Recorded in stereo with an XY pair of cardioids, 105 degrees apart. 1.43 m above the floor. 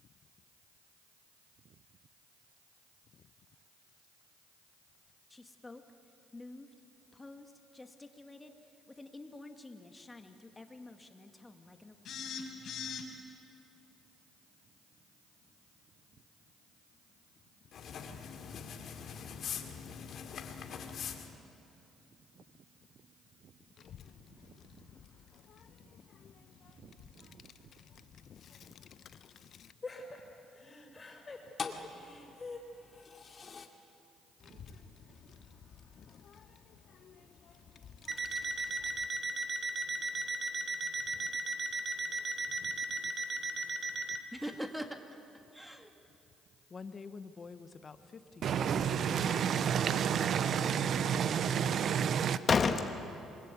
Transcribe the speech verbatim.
She spoke, moved, posed, gesticulated, with an inborn genius shining through every motion and tone like an One day when the boy was about fifty.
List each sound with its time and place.
5.3 s a woman speaking: 20° left, 2 m
12.1 s a phone buzzing: 65° left, 3.5 m
17.7 s writing: 60° left, 2 m
23.8 s a child speaking: 60° left, 0.8 m
29.8 s laughter: 25° left, 5.5 m
31.6 s a thud: 40° left, 2 m
34.4 s a child speaking: 55° left, 1.9 m
38.1 s an alarm clock: 45° right, 2.5 m
44.3 s laughter: 5° right, 2 m
46.7 s a woman speaking: 35° left, 1.3 m
48.4 s boiling: 55° right, 0.8 m
52.5 s a door slam: 40° left, 1.4 m